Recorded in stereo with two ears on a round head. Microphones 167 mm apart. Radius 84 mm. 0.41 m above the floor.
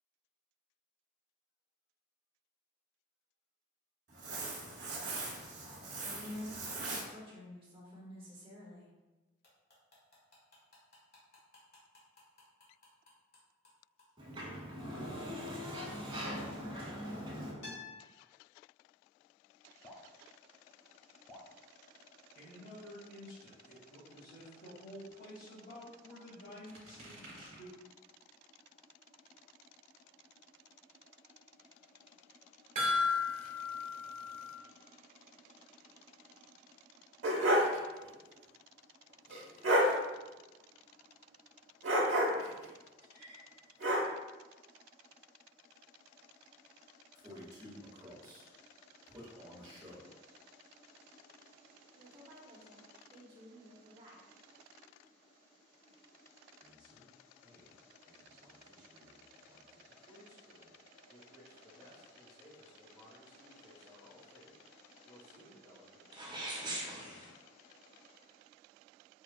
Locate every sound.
4.1 s crumpling: 55° right (ahead or behind), 0.9 m
6.0 s a woman speaking: 30° right (ahead or behind), 0.8 m
9.4 s cutlery clinking: 50° left (ahead or behind), 1.4 m
14.2 s a sliding door: 25° right (ahead or behind), 0.7 m
17.6 s a guitar: 60° left (ahead or behind), 1.7 m
19.8 s dripping: 15° left (ahead or behind), 0.5 m
22.4 s a man speaking: 50° left (ahead or behind), 1.7 m
26.7 s a squeak: 35° right (ahead or behind), 1.6 m
32.8 s a chime: 45° right (ahead or behind), 1.5 m
37.2 s a dog barking: 70° right (ahead or behind), 0.8 m
43.0 s a clink: 55° right (ahead or behind), 0.9 m
47.1 s a man speaking: 20° right (ahead or behind), 1.4 m
52.0 s a woman speaking: 25° right (ahead or behind), 0.9 m
56.6 s a man speaking: 5° right (ahead or behind), 1.1 m
59.9 s a man speaking: 20° left (ahead or behind), 1.1 m
66.1 s a sneeze: 25° right (ahead or behind), 0.8 m